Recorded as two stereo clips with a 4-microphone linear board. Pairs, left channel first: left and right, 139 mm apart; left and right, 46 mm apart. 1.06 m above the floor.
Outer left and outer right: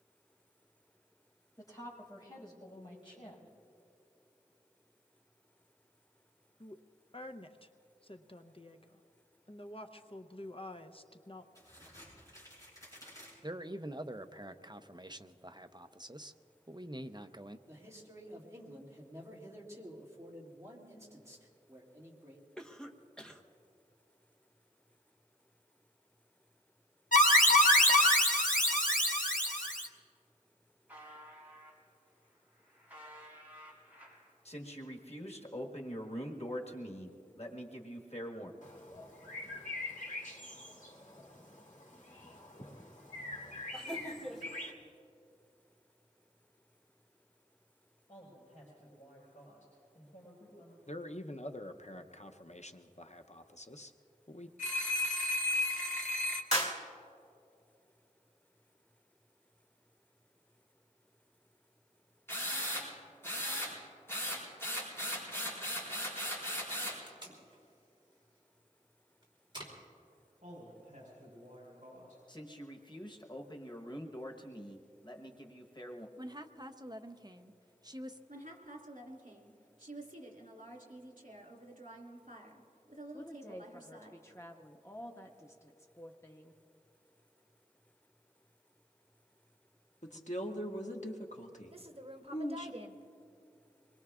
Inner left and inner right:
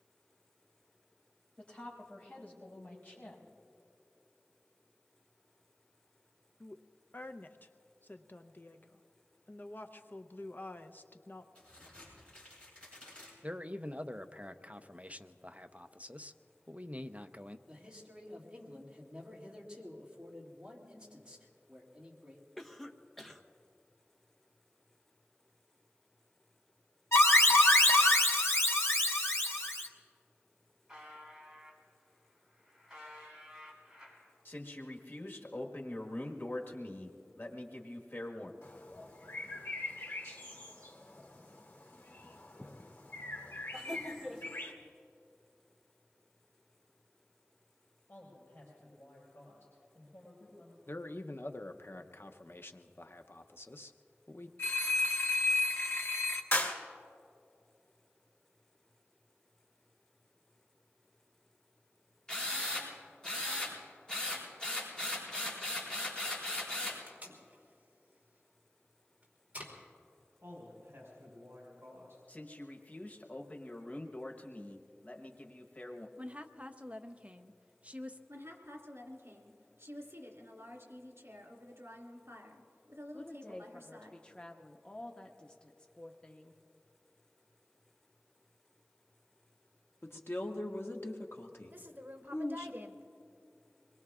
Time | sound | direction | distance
1.6 | a woman speaking | 25° left (ahead or behind) | 6 m
6.6 | a woman speaking | 40° left (ahead or behind) | 0.7 m
11.6 | a crack | 25° left (ahead or behind) | 7.5 m
13.4 | a man speaking | 30° right (ahead or behind) | 0.5 m
17.7 | a man speaking | 20° right (ahead or behind) | 2.5 m
22.6 | a cough | 5° left (ahead or behind) | 1.1 m
27.1 | an alarm | 75° left (ahead or behind) | 1.2 m
30.9 | a buzzer | 10° right (ahead or behind) | 4 m
34.5 | a man speaking | 50° left (ahead or behind) | 1.5 m
38.6 | a bird | 65° left (ahead or behind) | 1.8 m
43.7 | laughter | centre (ahead or behind) | 1.8 m
48.1 | a man speaking | 55° left (ahead or behind) | 5 m
50.9 | a man speaking | 55° left (ahead or behind) | 0.7 m
54.6 | a phone ringing | 65° left (ahead or behind) | 1.1 m
56.5 | a clap | 65° left (ahead or behind) | 2.5 m
62.3 | a drill | 20° left (ahead or behind) | 4.5 m
67.1 | tape being pulled | 35° right (ahead or behind) | 3 m
70.4 | a man speaking | 60° right (ahead or behind) | 4.5 m
72.3 | a man speaking | 35° left (ahead or behind) | 1.0 m
76.2 | a woman speaking | 30° right (ahead or behind) | 0.7 m
78.3 | a woman speaking | 70° right (ahead or behind) | 2.5 m
83.1 | a woman speaking | 20° left (ahead or behind) | 0.7 m
90.0 | a woman speaking | 60° left (ahead or behind) | 1.3 m
91.7 | a woman speaking | 45° right (ahead or behind) | 0.9 m